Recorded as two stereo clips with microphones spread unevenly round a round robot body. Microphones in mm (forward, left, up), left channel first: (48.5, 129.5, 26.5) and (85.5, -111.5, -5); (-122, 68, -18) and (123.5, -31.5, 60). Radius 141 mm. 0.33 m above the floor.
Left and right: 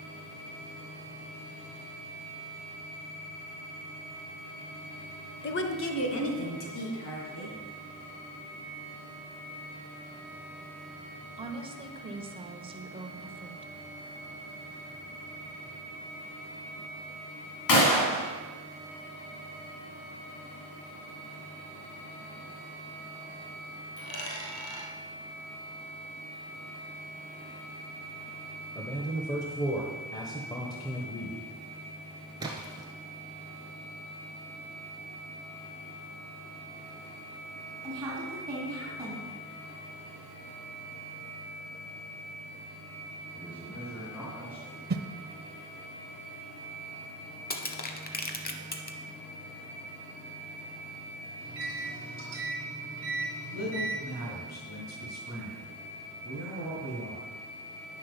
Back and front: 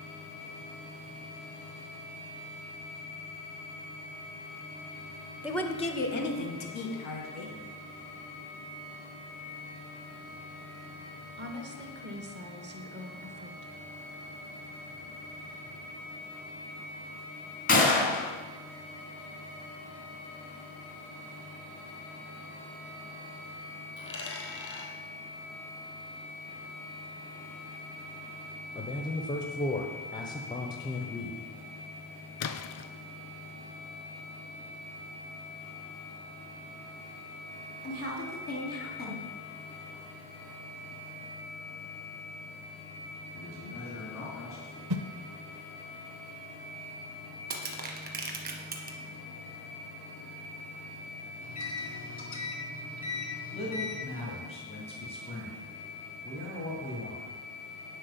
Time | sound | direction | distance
5.4 | a woman speaking | 85° left | 0.9 m
11.4 | a woman speaking | 65° right | 1.1 m
17.7 | a gunshot | 105° left | 2.5 m
24.0 | a dropped coin | 105° left | 2 m
28.8 | a man speaking | 175° left | 1.0 m
32.4 | a splash | 160° right | 0.8 m
37.8 | a woman speaking | 155° right | 2.5 m
43.3 | a man speaking | 165° right | 3.5 m
44.9 | a whoosh | 45° right | 0.8 m
47.5 | crushing | 40° left | 1.2 m
51.4 | a microwave | 145° right | 2.5 m
53.4 | a man speaking | 110° left | 2 m